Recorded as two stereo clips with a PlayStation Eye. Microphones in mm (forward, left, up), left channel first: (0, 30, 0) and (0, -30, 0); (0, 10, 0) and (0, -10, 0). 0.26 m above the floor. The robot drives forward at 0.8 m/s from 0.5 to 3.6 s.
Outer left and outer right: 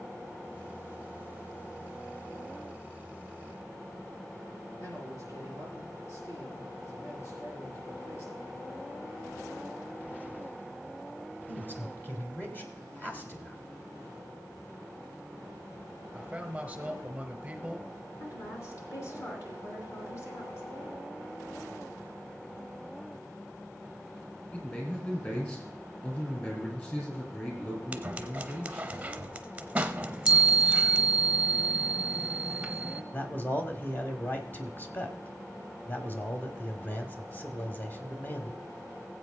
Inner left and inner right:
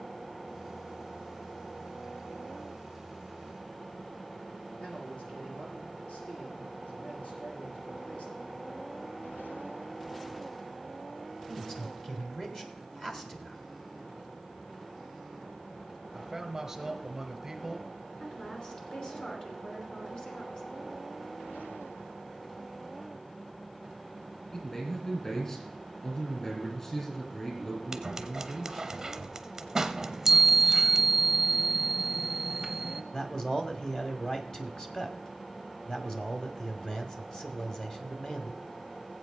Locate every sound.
4.8 s a man speaking: 55° left (ahead or behind), 6.5 m
11.5 s a woman speaking: 30° left (ahead or behind), 1.7 m
16.1 s a man speaking: 20° right (ahead or behind), 1.6 m
18.2 s a woman speaking: 55° left (ahead or behind), 2.5 m
24.5 s a man speaking: 30° left (ahead or behind), 4 m
27.9 s scissors: 20° right (ahead or behind), 0.7 m
30.0 s a chime: 10° right (ahead or behind), 0.9 m
33.1 s a man speaking: 30° left (ahead or behind), 1.2 m